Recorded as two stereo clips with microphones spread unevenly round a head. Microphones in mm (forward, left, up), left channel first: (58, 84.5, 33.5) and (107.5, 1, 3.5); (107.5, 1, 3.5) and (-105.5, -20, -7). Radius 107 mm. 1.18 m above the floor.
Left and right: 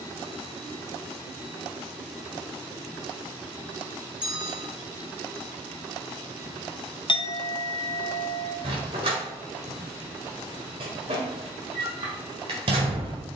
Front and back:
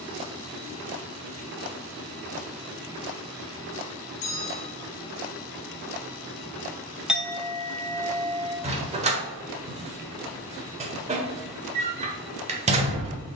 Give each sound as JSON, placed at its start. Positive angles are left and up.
{"t": 4.2, "sound": "a bell", "azimuth_deg": 20, "distance_m": 1.6}
{"t": 7.1, "sound": "a clink", "azimuth_deg": 100, "distance_m": 0.9}
{"t": 8.6, "sound": "a dog barking", "azimuth_deg": -120, "distance_m": 1.2}